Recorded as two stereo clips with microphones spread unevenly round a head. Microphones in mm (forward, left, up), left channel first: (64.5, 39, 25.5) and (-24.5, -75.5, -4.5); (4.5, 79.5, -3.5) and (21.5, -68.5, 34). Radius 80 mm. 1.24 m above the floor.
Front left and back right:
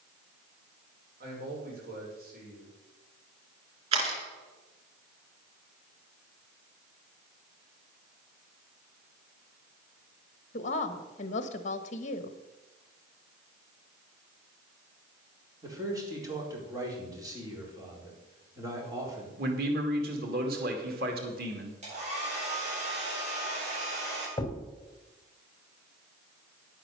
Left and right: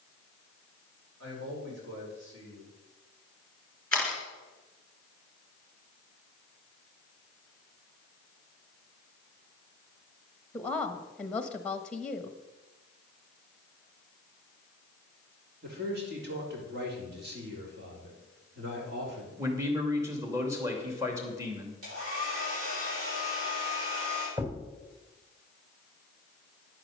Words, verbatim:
To all, and most of all to you. When Bhima reaches the Lotus Lake, he fights with Demon.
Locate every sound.
1.2 s a man speaking: 105° right, 5.5 m
3.9 s a camera shutter: straight behind, 3.5 m
10.5 s a woman speaking: 10° left, 1.1 m
15.6 s a man speaking: 60° right, 4 m
19.4 s a man speaking: 160° right, 2.5 m
21.8 s a hair dryer: 85° right, 7.5 m
24.4 s a thud: 15° right, 3 m